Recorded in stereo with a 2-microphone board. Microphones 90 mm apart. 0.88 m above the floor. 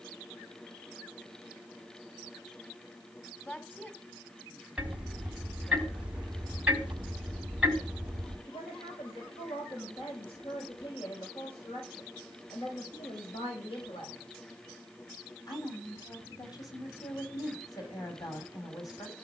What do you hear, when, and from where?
3.4 s a woman speaking: 20° left (ahead or behind), 2.5 m; by 5.8 s 15° left (ahead or behind), 4 m
4.8 s ticking: 10° right (ahead or behind), 3.5 m
8.5 s a woman speaking: 60° left (ahead or behind), 5.5 m
15.5 s a woman speaking: 45° left (ahead or behind), 6.5 m